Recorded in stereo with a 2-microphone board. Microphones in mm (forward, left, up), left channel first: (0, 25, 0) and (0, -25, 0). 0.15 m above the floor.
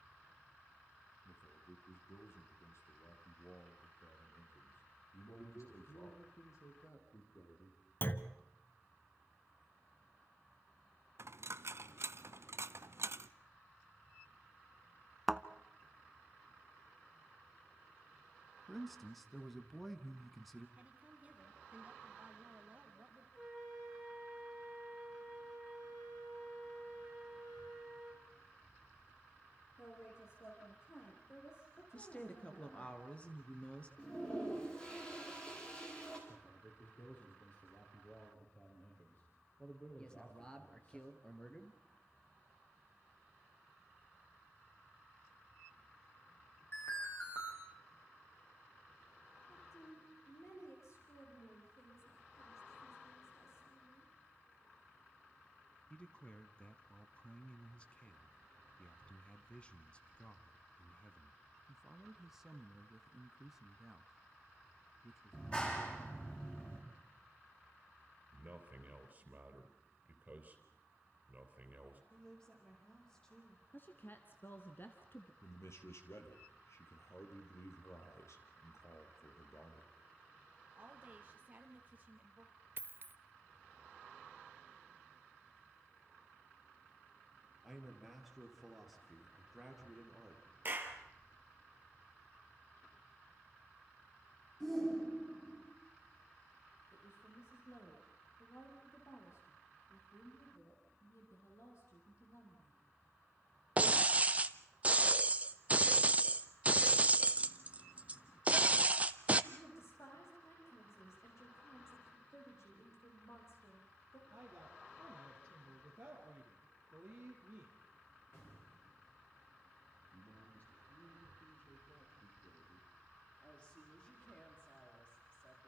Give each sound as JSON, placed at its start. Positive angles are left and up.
{"t": 1.2, "sound": "a man speaking", "side_deg": 55, "distance_m": 4.5}
{"t": 5.1, "sound": "a man speaking", "side_deg": 75, "distance_m": 6.0}
{"t": 8.0, "sound": "a clunk", "side_deg": 40, "distance_m": 0.9}
{"t": 11.2, "sound": "a dropped coin", "side_deg": -55, "distance_m": 0.6}
{"t": 15.3, "sound": "a thud", "side_deg": 0, "distance_m": 0.8}
{"t": 18.7, "sound": "a man speaking", "side_deg": 0, "distance_m": 1.6}
{"t": 20.8, "sound": "a woman speaking", "side_deg": -30, "distance_m": 1.8}
{"t": 23.4, "sound": "a flute", "side_deg": -10, "distance_m": 7.5}
{"t": 29.8, "sound": "a woman speaking", "side_deg": 55, "distance_m": 5.0}
{"t": 31.9, "sound": "a woman speaking", "side_deg": 25, "distance_m": 2.5}
{"t": 34.0, "sound": "a toilet flushing", "side_deg": 20, "distance_m": 6.0}
{"t": 36.3, "sound": "a man speaking", "side_deg": 35, "distance_m": 5.0}
{"t": 40.0, "sound": "a man speaking", "side_deg": 15, "distance_m": 2.5}
{"t": 46.7, "sound": "an alarm", "side_deg": 45, "distance_m": 8.0}
{"t": 49.5, "sound": "a woman speaking", "side_deg": 65, "distance_m": 8.0}
{"t": 55.9, "sound": "a man speaking", "side_deg": 20, "distance_m": 1.1}
{"t": 61.7, "sound": "a man speaking", "side_deg": -10, "distance_m": 1.3}
{"t": 65.3, "sound": "a clap", "side_deg": 25, "distance_m": 7.0}
{"t": 68.3, "sound": "a man speaking", "side_deg": -25, "distance_m": 3.0}
{"t": 72.1, "sound": "a woman speaking", "side_deg": 15, "distance_m": 6.5}
{"t": 73.7, "sound": "a woman speaking", "side_deg": 40, "distance_m": 1.4}
{"t": 75.4, "sound": "a man speaking", "side_deg": 60, "distance_m": 3.5}
{"t": 80.8, "sound": "a woman speaking", "side_deg": -30, "distance_m": 3.5}
{"t": 82.8, "sound": "a dropped coin", "side_deg": -40, "distance_m": 0.8}
{"t": 87.6, "sound": "a man speaking", "side_deg": 0, "distance_m": 4.0}
{"t": 90.7, "sound": "a clap", "side_deg": -40, "distance_m": 3.0}
{"t": 94.6, "sound": "a shout", "side_deg": 5, "distance_m": 7.0}
{"t": 96.9, "sound": "a woman speaking", "side_deg": 60, "distance_m": 6.0}
{"t": 103.8, "sound": "breaking glass", "side_deg": -25, "distance_m": 0.7}
{"t": 109.5, "sound": "a woman speaking", "side_deg": 60, "distance_m": 8.0}
{"t": 114.3, "sound": "a woman speaking", "side_deg": -30, "distance_m": 4.5}
{"t": 118.3, "sound": "an explosion", "side_deg": 50, "distance_m": 9.0}
{"t": 120.1, "sound": "a man speaking", "side_deg": 35, "distance_m": 6.5}
{"t": 123.4, "sound": "a woman speaking", "side_deg": 30, "distance_m": 8.5}